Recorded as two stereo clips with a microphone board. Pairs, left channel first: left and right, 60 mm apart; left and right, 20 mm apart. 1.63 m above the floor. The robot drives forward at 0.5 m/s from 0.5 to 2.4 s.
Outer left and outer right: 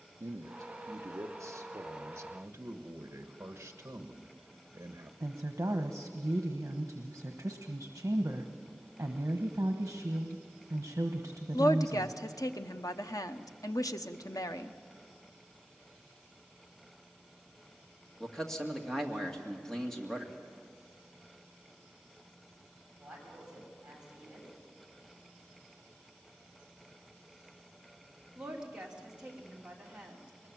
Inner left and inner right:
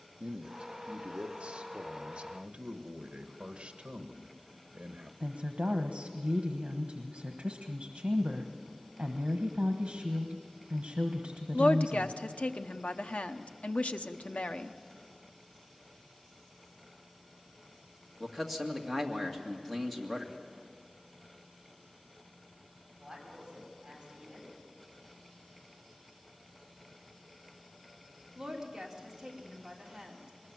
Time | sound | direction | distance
0.2 | a man speaking | 65° right (ahead or behind) | 1.1 m
5.2 | a woman speaking | 60° right (ahead or behind) | 1.2 m
11.5 | a woman speaking | 80° left | 0.9 m
18.2 | a man speaking | 5° left (ahead or behind) | 2 m
23.0 | a woman speaking | 15° right (ahead or behind) | 9 m
28.4 | a woman speaking | 15° right (ahead or behind) | 3 m